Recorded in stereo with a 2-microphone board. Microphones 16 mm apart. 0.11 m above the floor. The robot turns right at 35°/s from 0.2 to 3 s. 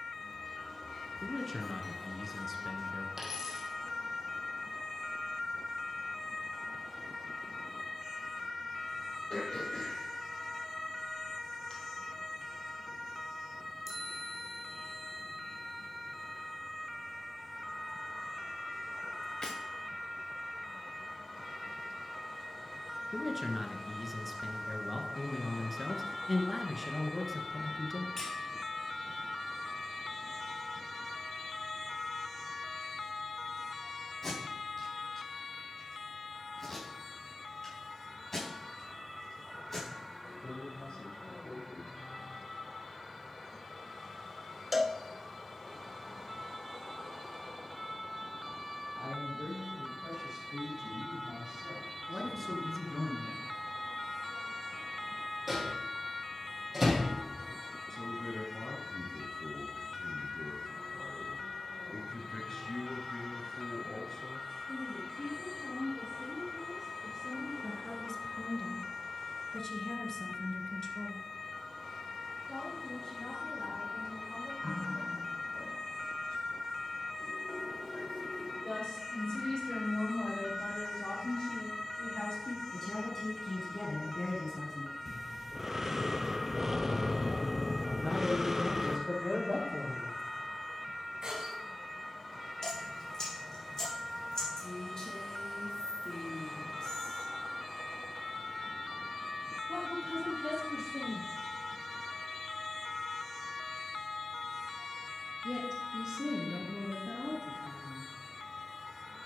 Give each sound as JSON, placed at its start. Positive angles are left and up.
{"t": 1.2, "sound": "a man speaking", "side_deg": 15, "distance_m": 1.1}
{"t": 3.2, "sound": "a dropped coin", "side_deg": -20, "distance_m": 2.0}
{"t": 9.3, "sound": "throat clearing", "side_deg": 55, "distance_m": 2.5}
{"t": 13.9, "sound": "a chime", "side_deg": -15, "distance_m": 1.6}
{"t": 19.4, "sound": "breaking glass", "side_deg": 50, "distance_m": 1.8}
{"t": 23.1, "sound": "a man speaking", "side_deg": -5, "distance_m": 1.2}
{"t": 28.2, "sound": "a squeak", "side_deg": 25, "distance_m": 2.5}
{"t": 34.2, "sound": "tape being pulled", "side_deg": 15, "distance_m": 5.0}
{"t": 40.4, "sound": "a man speaking", "side_deg": 60, "distance_m": 3.0}
{"t": 44.7, "sound": "a cowbell", "side_deg": -5, "distance_m": 0.7}
{"t": 49.0, "sound": "a man speaking", "side_deg": -15, "distance_m": 5.0}
{"t": 52.1, "sound": "a man speaking", "side_deg": 10, "distance_m": 1.6}
{"t": 55.5, "sound": "a microwave", "side_deg": -5, "distance_m": 4.0}
{"t": 57.9, "sound": "a man speaking", "side_deg": 30, "distance_m": 1.5}
{"t": 64.7, "sound": "a woman speaking", "side_deg": 5, "distance_m": 2.0}
{"t": 67.6, "sound": "a woman speaking", "side_deg": 25, "distance_m": 1.4}
{"t": 72.5, "sound": "a woman speaking", "side_deg": 50, "distance_m": 5.0}
{"t": 74.6, "sound": "a running tap", "side_deg": 75, "distance_m": 3.5}
{"t": 78.6, "sound": "a woman speaking", "side_deg": 55, "distance_m": 4.5}
{"t": 82.7, "sound": "a woman speaking", "side_deg": 10, "distance_m": 4.5}
{"t": 85.0, "sound": "breathing", "side_deg": -20, "distance_m": 0.7}
{"t": 88.0, "sound": "a man speaking", "side_deg": 5, "distance_m": 4.5}
{"t": 91.2, "sound": "a cough", "side_deg": -45, "distance_m": 2.0}
{"t": 92.6, "sound": "dripping", "side_deg": 35, "distance_m": 3.5}
{"t": 94.6, "sound": "a woman speaking", "side_deg": 55, "distance_m": 3.0}
{"t": 99.7, "sound": "a woman speaking", "side_deg": 5, "distance_m": 3.0}
{"t": 105.4, "sound": "a woman speaking", "side_deg": -10, "distance_m": 4.5}